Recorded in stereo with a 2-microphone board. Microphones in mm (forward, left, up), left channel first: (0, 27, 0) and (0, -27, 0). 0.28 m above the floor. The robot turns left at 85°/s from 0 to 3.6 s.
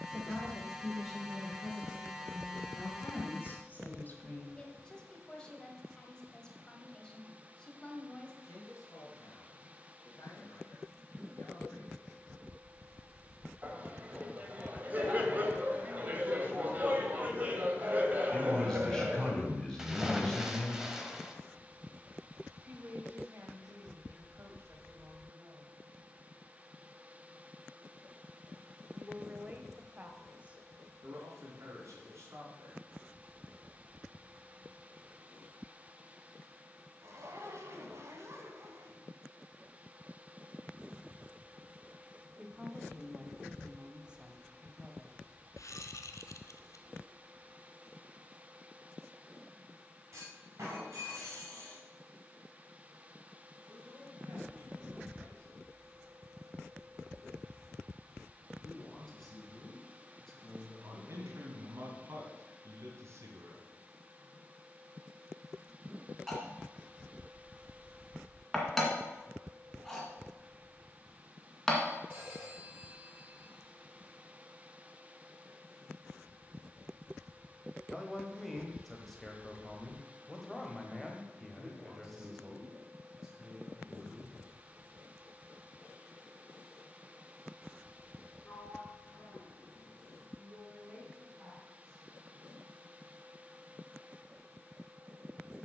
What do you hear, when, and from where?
0.1 s a woman speaking: 65° left, 1.2 m; by 2.6 s 145° right, 1.2 m
2.7 s a woman speaking: 125° left, 1.8 m; by 4.5 s 50° left, 1.8 m
4.5 s a woman speaking: 15° left (ahead or behind), 1.5 m
8.4 s a man speaking: 70° left (ahead or behind), 3 m
13.6 s laughter: 30° right (ahead or behind), 1.4 m
18.3 s a man speaking: 10° left (ahead or behind), 2 m
19.8 s a splash: 10° right (ahead or behind), 1.0 m
22.7 s a woman speaking: 45° right (ahead or behind), 1.4 m
28.9 s a woman speaking: 25° right (ahead or behind), 0.9 m
31.0 s a man speaking: 60° right (ahead or behind), 3.5 m
37.0 s a zipper: 60° right (ahead or behind), 1.1 m
42.4 s a woman speaking: 15° right (ahead or behind), 0.9 m
45.6 s a whoosh: 75° left (ahead or behind), 0.6 m
50.1 s a clunk: 60° right (ahead or behind), 4.5 m
53.6 s a man speaking: 45° right (ahead or behind), 3 m
58.6 s a man speaking: 5° left (ahead or behind), 2.5 m
60.8 s a man speaking: 50° right (ahead or behind), 2 m
66.3 s cutlery clinking: 5° left (ahead or behind), 2 m
72.1 s a phone ringing: 35° right (ahead or behind), 4 m
77.9 s a man speaking: 5° left (ahead or behind), 1.2 m
81.6 s a man speaking: 10° right (ahead or behind), 2.5 m
88.5 s a sliding door: 25° left (ahead or behind), 1.6 m
90.4 s a woman speaking: 30° right (ahead or behind), 3.5 m